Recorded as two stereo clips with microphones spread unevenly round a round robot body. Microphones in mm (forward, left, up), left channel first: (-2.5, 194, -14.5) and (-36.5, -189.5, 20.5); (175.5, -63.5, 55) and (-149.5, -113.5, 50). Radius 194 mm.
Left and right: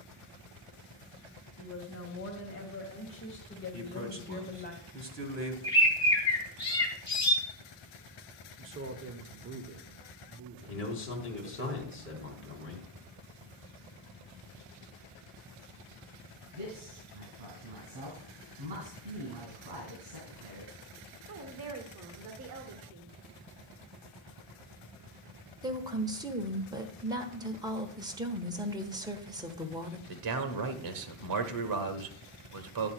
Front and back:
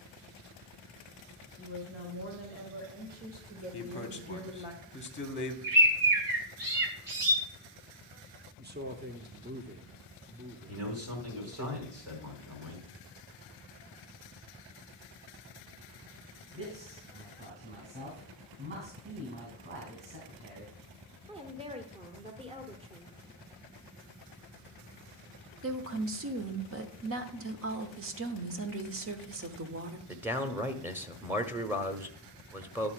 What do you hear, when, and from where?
1.6 s a woman speaking: 135° left, 2.5 m; by 4.7 s 115° left, 1.3 m
3.7 s a man speaking: 40° right, 1.1 m
5.6 s a bird: 155° left, 2.5 m
8.6 s a man speaking: 135° right, 1.0 m
10.7 s a man speaking: 140° left, 3 m
16.5 s a man speaking: 120° right, 3 m
21.3 s a woman speaking: 115° right, 1.1 m
25.6 s a woman speaking: 175° right, 1.0 m
30.1 s a man speaking: 90° right, 1.0 m